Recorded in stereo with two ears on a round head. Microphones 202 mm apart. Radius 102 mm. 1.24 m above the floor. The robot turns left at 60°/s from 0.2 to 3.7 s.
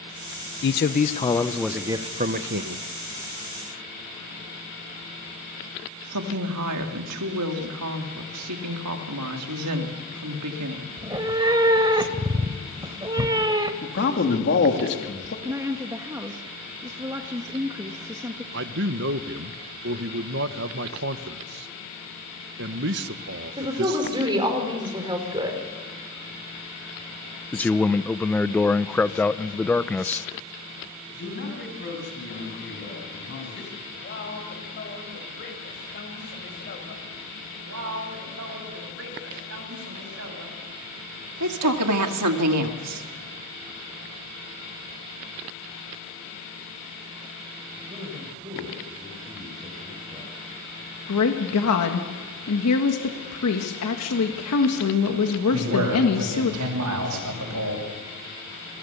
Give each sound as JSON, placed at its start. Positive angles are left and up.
{"t": 0.6, "sound": "a man speaking", "azimuth_deg": 60, "distance_m": 0.9}
{"t": 6.1, "sound": "a woman speaking", "side_deg": -85, "distance_m": 2.5}
{"t": 11.0, "sound": "a cat meowing", "side_deg": -20, "distance_m": 1.2}
{"t": 13.8, "sound": "a man speaking", "side_deg": 50, "distance_m": 2.5}
{"t": 15.4, "sound": "a woman speaking", "side_deg": -15, "distance_m": 1.5}
{"t": 18.5, "sound": "a man speaking", "side_deg": -50, "distance_m": 1.0}
{"t": 23.6, "sound": "a woman speaking", "side_deg": -20, "distance_m": 4.5}
{"t": 27.5, "sound": "a man speaking", "side_deg": 10, "distance_m": 0.6}
{"t": 31.1, "sound": "a man speaking", "side_deg": 55, "distance_m": 8.0}
{"t": 33.9, "sound": "a woman speaking", "side_deg": 45, "distance_m": 6.5}
{"t": 37.6, "sound": "a woman speaking", "side_deg": -65, "distance_m": 8.0}
{"t": 41.4, "sound": "a man speaking", "side_deg": -80, "distance_m": 2.0}
{"t": 47.8, "sound": "a man speaking", "side_deg": -20, "distance_m": 5.5}
{"t": 51.1, "sound": "a woman speaking", "side_deg": 75, "distance_m": 1.8}
{"t": 55.5, "sound": "a man speaking", "side_deg": -75, "distance_m": 7.0}